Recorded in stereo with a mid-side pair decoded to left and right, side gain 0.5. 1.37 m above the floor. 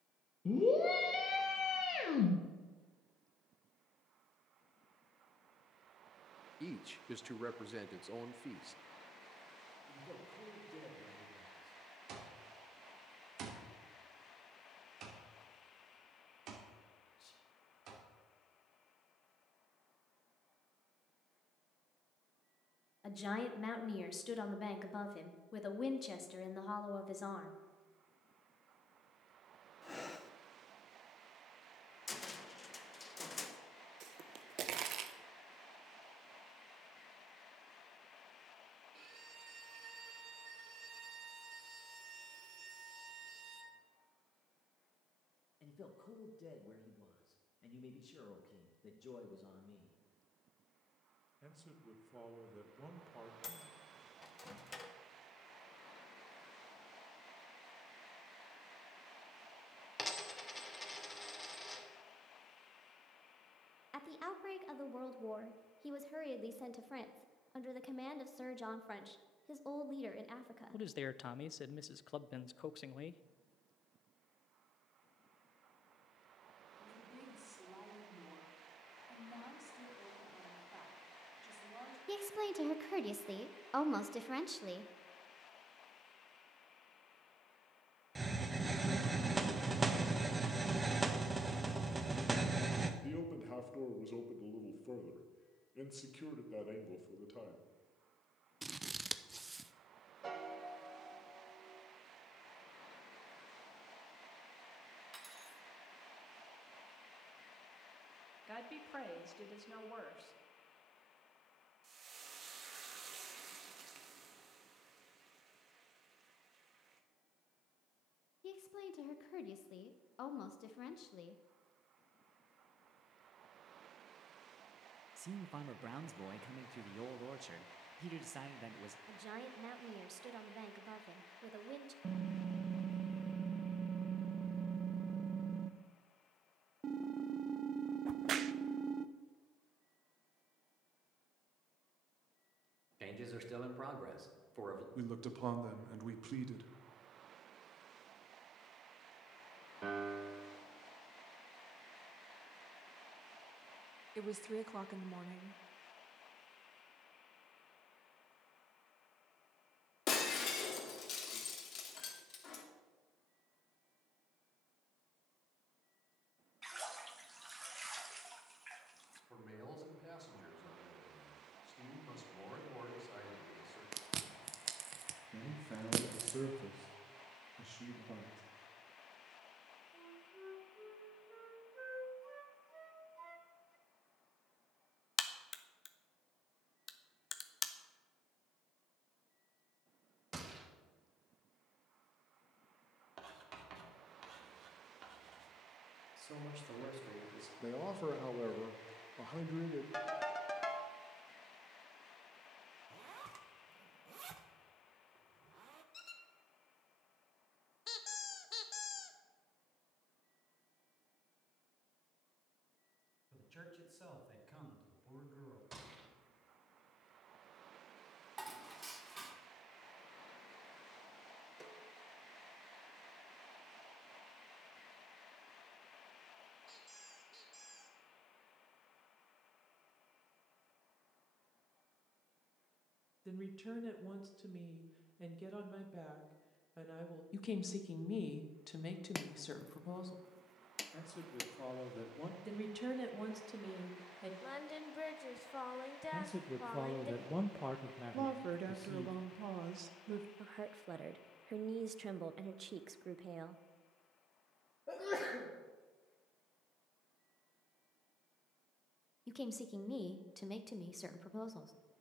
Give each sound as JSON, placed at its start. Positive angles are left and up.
{"t": 0.5, "sound": "a scream", "azimuth_deg": 30, "distance_m": 1.6}
{"t": 6.6, "sound": "a man speaking", "azimuth_deg": -10, "distance_m": 0.8}
{"t": 9.9, "sound": "a man speaking", "azimuth_deg": 0, "distance_m": 3.5}
{"t": 12.1, "sound": "an alarm clock", "azimuth_deg": -65, "distance_m": 2.5}
{"t": 17.2, "sound": "whispering", "azimuth_deg": 60, "distance_m": 2.5}
{"t": 23.0, "sound": "a woman speaking", "azimuth_deg": 40, "distance_m": 1.9}
{"t": 29.8, "sound": "breathing", "azimuth_deg": 20, "distance_m": 0.9}
{"t": 32.1, "sound": "a cupboard door", "azimuth_deg": 25, "distance_m": 1.3}
{"t": 34.0, "sound": "a pop", "azimuth_deg": -65, "distance_m": 1.1}
{"t": 38.9, "sound": "a violin", "azimuth_deg": -55, "distance_m": 3.0}
{"t": 45.6, "sound": "a man speaking", "azimuth_deg": 45, "distance_m": 1.6}
{"t": 51.4, "sound": "a man speaking", "azimuth_deg": -15, "distance_m": 1.9}
{"t": 53.4, "sound": "a microwave", "azimuth_deg": 25, "distance_m": 1.6}
{"t": 60.0, "sound": "a dropped coin", "azimuth_deg": 15, "distance_m": 2.0}
{"t": 63.9, "sound": "a woman speaking", "azimuth_deg": 10, "distance_m": 1.6}
{"t": 70.7, "sound": "a man speaking", "azimuth_deg": 55, "distance_m": 0.5}
{"t": 76.8, "sound": "a woman speaking", "azimuth_deg": -15, "distance_m": 4.5}
{"t": 82.1, "sound": "a woman speaking", "azimuth_deg": -5, "distance_m": 1.1}
{"t": 88.2, "sound": "a hiss", "azimuth_deg": -20, "distance_m": 1.5}
{"t": 93.0, "sound": "a man speaking", "azimuth_deg": 20, "distance_m": 2.5}
{"t": 98.6, "sound": "scissors", "azimuth_deg": -20, "distance_m": 0.7}
{"t": 100.2, "sound": "a piano", "azimuth_deg": -35, "distance_m": 1.2}
{"t": 105.1, "sound": "cutlery clinking", "azimuth_deg": -20, "distance_m": 2.5}
{"t": 108.5, "sound": "a woman speaking", "azimuth_deg": -5, "distance_m": 2.0}
{"t": 111.8, "sound": "frying", "azimuth_deg": -45, "distance_m": 1.7}
{"t": 118.4, "sound": "a woman speaking", "azimuth_deg": 65, "distance_m": 0.8}
{"t": 125.2, "sound": "a man speaking", "azimuth_deg": -45, "distance_m": 0.7}
{"t": 129.1, "sound": "a woman speaking", "azimuth_deg": -60, "distance_m": 1.1}
{"t": 132.0, "sound": "typing on a keyboard", "azimuth_deg": -45, "distance_m": 0.8}
{"t": 138.1, "sound": "a crack", "azimuth_deg": -55, "distance_m": 0.6}
{"t": 143.0, "sound": "a man speaking", "azimuth_deg": -35, "distance_m": 3.0}
{"t": 144.9, "sound": "a man speaking", "azimuth_deg": -60, "distance_m": 1.4}
{"t": 149.8, "sound": "a piano", "azimuth_deg": -40, "distance_m": 1.2}
{"t": 154.2, "sound": "a woman speaking", "azimuth_deg": -25, "distance_m": 0.9}
{"t": 160.1, "sound": "breaking glass", "azimuth_deg": 60, "distance_m": 2.0}
{"t": 166.6, "sound": "a splash", "azimuth_deg": -15, "distance_m": 1.3}
{"t": 169.3, "sound": "a man speaking", "azimuth_deg": -5, "distance_m": 4.0}
{"t": 173.9, "sound": "chewing", "azimuth_deg": -60, "distance_m": 0.9}
{"t": 175.3, "sound": "a man speaking", "azimuth_deg": -30, "distance_m": 2.0}
{"t": 179.9, "sound": "a flute", "azimuth_deg": -35, "distance_m": 4.0}
{"t": 185.2, "sound": "a crack", "azimuth_deg": 35, "distance_m": 1.2}
{"t": 190.3, "sound": "a gunshot", "azimuth_deg": -30, "distance_m": 2.5}
{"t": 193.2, "sound": "writing", "azimuth_deg": -55, "distance_m": 2.5}
{"t": 196.2, "sound": "a man speaking", "azimuth_deg": -65, "distance_m": 2.5}
{"t": 197.6, "sound": "a man speaking", "azimuth_deg": 10, "distance_m": 1.5}
{"t": 199.9, "sound": "a ringtone", "azimuth_deg": 10, "distance_m": 2.0}
{"t": 202.9, "sound": "a zipper", "azimuth_deg": -50, "distance_m": 1.2}
{"t": 205.9, "sound": "a squeak", "azimuth_deg": 45, "distance_m": 1.9}
{"t": 207.9, "sound": "a squeak", "azimuth_deg": 55, "distance_m": 1.2}
{"t": 213.3, "sound": "a man speaking", "azimuth_deg": -10, "distance_m": 5.0}
{"t": 215.7, "sound": "a gunshot", "azimuth_deg": -35, "distance_m": 3.5}
{"t": 218.4, "sound": "dishes clattering", "azimuth_deg": -15, "distance_m": 2.5}
{"t": 221.6, "sound": "a snare drum", "azimuth_deg": -5, "distance_m": 4.0}
{"t": 226.7, "sound": "a squeak", "azimuth_deg": -10, "distance_m": 5.0}
{"t": 233.2, "sound": "a woman speaking", "azimuth_deg": -5, "distance_m": 1.6}
{"t": 237.3, "sound": "a woman speaking", "azimuth_deg": 45, "distance_m": 1.7}
{"t": 239.2, "sound": "chopping", "azimuth_deg": 20, "distance_m": 0.8}
{"t": 240.9, "sound": "a man speaking", "azimuth_deg": 30, "distance_m": 2.5}
{"t": 242.4, "sound": "a woman speaking", "azimuth_deg": -25, "distance_m": 2.5}
{"t": 244.4, "sound": "singing", "azimuth_deg": 25, "distance_m": 1.0}
{"t": 246.1, "sound": "a man speaking", "azimuth_deg": 5, "distance_m": 1.0}
{"t": 248.1, "sound": "a woman speaking", "azimuth_deg": -65, "distance_m": 1.2}
{"t": 250.4, "sound": "a woman speaking", "azimuth_deg": -50, "distance_m": 0.9}
{"t": 254.9, "sound": "a sneeze", "azimuth_deg": 25, "distance_m": 2.5}
{"t": 259.3, "sound": "a woman speaking", "azimuth_deg": 15, "distance_m": 1.5}